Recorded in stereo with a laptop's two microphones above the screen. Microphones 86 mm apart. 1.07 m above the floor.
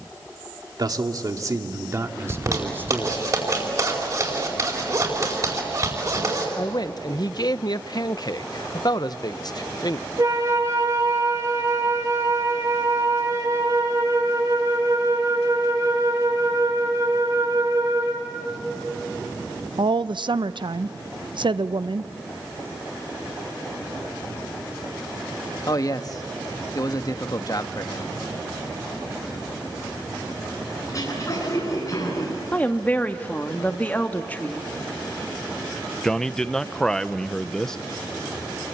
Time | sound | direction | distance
0.8 | a man speaking | 50° right (ahead or behind) | 2.5 m
2.3 | a zipper | 45° right (ahead or behind) | 4.5 m
6.6 | a man speaking | 50° left (ahead or behind) | 0.6 m
10.2 | a flute | 45° right (ahead or behind) | 4 m
19.8 | a woman speaking | 65° right (ahead or behind) | 0.6 m
25.7 | a man speaking | 45° left (ahead or behind) | 1.3 m
30.8 | throat clearing | 40° left (ahead or behind) | 10 m
32.5 | a woman speaking | 20° left (ahead or behind) | 1.6 m
36.0 | a man speaking | 5° left (ahead or behind) | 0.8 m